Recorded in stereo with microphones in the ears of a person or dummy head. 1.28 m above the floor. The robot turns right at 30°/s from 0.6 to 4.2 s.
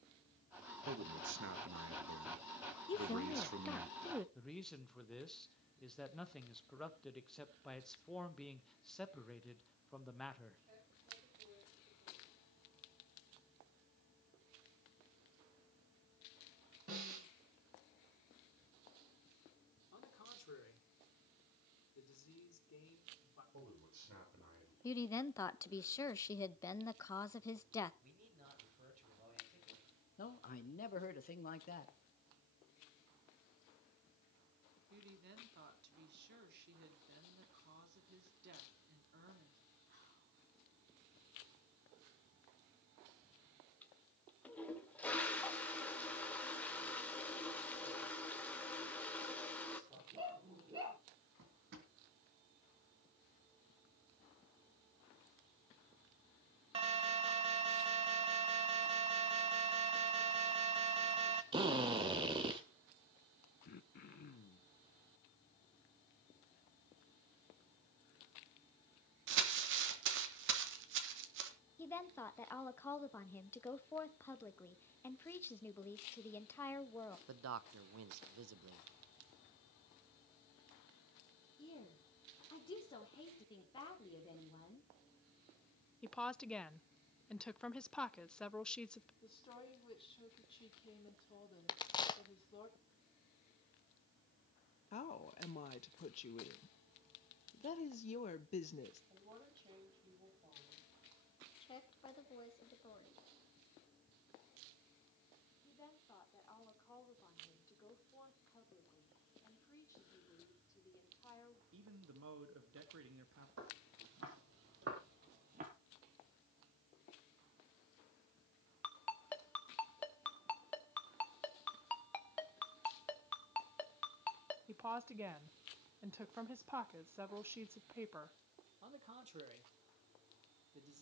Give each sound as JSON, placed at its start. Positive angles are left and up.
{"t": 0.9, "sound": "a man speaking", "azimuth_deg": -135, "distance_m": 1.5}
{"t": 2.9, "sound": "a woman speaking", "azimuth_deg": 145, "distance_m": 0.8}
{"t": 4.3, "sound": "a man speaking", "side_deg": 5, "distance_m": 1.1}
{"t": 10.6, "sound": "a woman speaking", "side_deg": -50, "distance_m": 7.0}
{"t": 16.9, "sound": "a snare drum", "side_deg": -50, "distance_m": 8.5}
{"t": 19.9, "sound": "a man speaking", "side_deg": 80, "distance_m": 3.0}
{"t": 23.5, "sound": "a man speaking", "side_deg": -65, "distance_m": 7.0}
{"t": 24.8, "sound": "a woman speaking", "side_deg": 15, "distance_m": 0.7}
{"t": 28.0, "sound": "a man speaking", "side_deg": -45, "distance_m": 7.0}
{"t": 30.2, "sound": "a man speaking", "side_deg": 50, "distance_m": 1.5}
{"t": 34.9, "sound": "a woman speaking", "side_deg": -60, "distance_m": 3.0}
{"t": 39.9, "sound": "whispering", "side_deg": -50, "distance_m": 2.5}
{"t": 43.8, "sound": "a toilet flushing", "side_deg": 10, "distance_m": 1.7}
{"t": 49.9, "sound": "a dog barking", "side_deg": -30, "distance_m": 7.5}
{"t": 51.4, "sound": "a drawer", "side_deg": -60, "distance_m": 3.0}
{"t": 56.7, "sound": "an alarm", "side_deg": -25, "distance_m": 1.2}
{"t": 61.5, "sound": "a drill", "side_deg": -30, "distance_m": 1.7}
{"t": 63.6, "sound": "throat clearing", "side_deg": 50, "distance_m": 1.0}
{"t": 69.3, "sound": "crumpling", "side_deg": -70, "distance_m": 3.0}
{"t": 71.8, "sound": "a woman speaking", "side_deg": 10, "distance_m": 1.3}
{"t": 77.3, "sound": "a man speaking", "side_deg": -85, "distance_m": 0.6}
{"t": 81.6, "sound": "a woman speaking", "side_deg": 30, "distance_m": 3.0}
{"t": 86.0, "sound": "a woman speaking", "side_deg": 5, "distance_m": 0.6}
{"t": 89.2, "sound": "a woman speaking", "side_deg": 30, "distance_m": 3.5}
{"t": 91.7, "sound": "a crack", "side_deg": 25, "distance_m": 0.8}
{"t": 94.9, "sound": "a woman speaking", "side_deg": 35, "distance_m": 0.6}
{"t": 99.1, "sound": "a woman speaking", "side_deg": -30, "distance_m": 9.5}
{"t": 101.6, "sound": "a woman speaking", "side_deg": 30, "distance_m": 3.0}
{"t": 105.6, "sound": "a woman speaking", "side_deg": 20, "distance_m": 3.5}
{"t": 111.7, "sound": "a man speaking", "side_deg": -80, "distance_m": 1.4}
{"t": 113.6, "sound": "footsteps", "side_deg": -75, "distance_m": 4.5}
{"t": 117.1, "sound": "tapping", "side_deg": 45, "distance_m": 1.2}
{"t": 118.8, "sound": "a ringtone", "side_deg": 5, "distance_m": 1.3}
{"t": 124.7, "sound": "a woman speaking", "side_deg": -5, "distance_m": 0.7}
{"t": 128.8, "sound": "a man speaking", "side_deg": -30, "distance_m": 2.0}